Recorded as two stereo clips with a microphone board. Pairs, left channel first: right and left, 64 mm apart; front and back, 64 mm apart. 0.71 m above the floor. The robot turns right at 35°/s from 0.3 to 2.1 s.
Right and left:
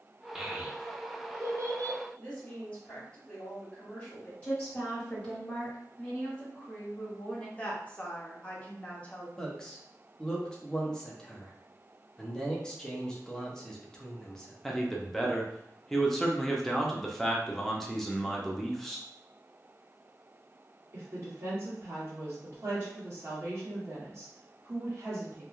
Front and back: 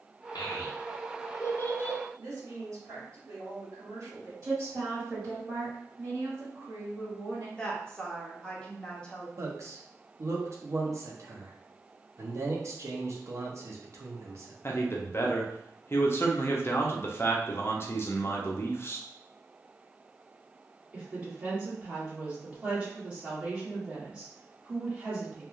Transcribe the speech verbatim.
This means practically all the commercial Ships bound for Denmark, many of the crew were worn out. That, sire, I can now tell you. Clerks looked once at her, and then exchanged glances between themselves. Had he been better, he would certainly have doubted the fact of Auntie's and my beliefs. If the defense of Padua is the pledge for the salvation of Venice, who would hesitate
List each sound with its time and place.
0.3 s a child speaking: 5° left, 0.6 m; by 2.0 s 60° left, 0.6 m
2.2 s a woman speaking: 170° right, 1.7 m
4.4 s a woman speaking: 155° right, 1.8 m
6.0 s a woman speaking: 155° right, 1.8 m
7.6 s a woman speaking: 55° right, 0.7 m
9.4 s a man speaking: 165° right, 0.7 m
14.6 s a man speaking: 10° right, 0.6 m
20.9 s a woman speaking: 120° left, 1.6 m